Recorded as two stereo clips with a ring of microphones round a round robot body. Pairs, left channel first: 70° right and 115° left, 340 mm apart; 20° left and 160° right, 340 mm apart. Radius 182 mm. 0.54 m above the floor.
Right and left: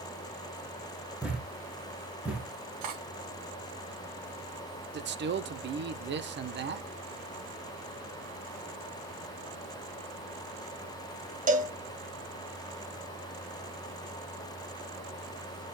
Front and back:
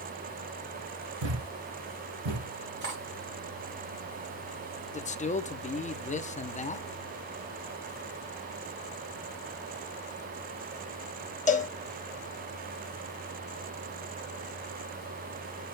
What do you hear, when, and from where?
1.2 s a thud: 160° right, 3 m
2.8 s cutlery clinking: 145° left, 2.5 m
4.9 s a man speaking: 80° left, 0.9 m
11.5 s a cowbell: 70° left, 1.4 m